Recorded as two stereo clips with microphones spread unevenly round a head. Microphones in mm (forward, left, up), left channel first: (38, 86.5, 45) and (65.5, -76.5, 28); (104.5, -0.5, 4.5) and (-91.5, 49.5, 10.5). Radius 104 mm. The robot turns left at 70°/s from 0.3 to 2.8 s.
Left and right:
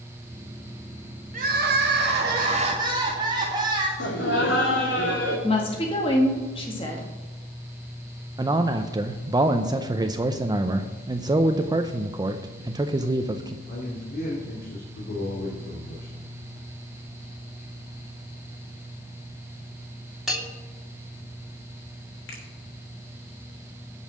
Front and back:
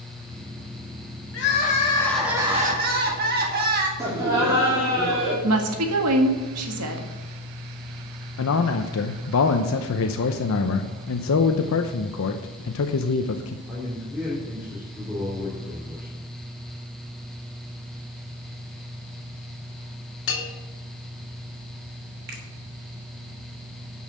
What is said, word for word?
Must be going, she said. Anon after, Balin sent for his horse and armour, and so would depart from the court, and took his leave of King. I am very anxious to go away from Russia.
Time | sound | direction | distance
1.3 | crying | 45° right | 1.9 m
4.0 | laughter | 90° left | 2.5 m
5.4 | a woman speaking | 165° left | 1.8 m
8.4 | a man speaking | 15° right | 0.7 m
13.7 | a man speaking | 80° left | 3 m
20.3 | a bell | 10° left | 2 m
22.3 | a finger snap | 125° left | 3 m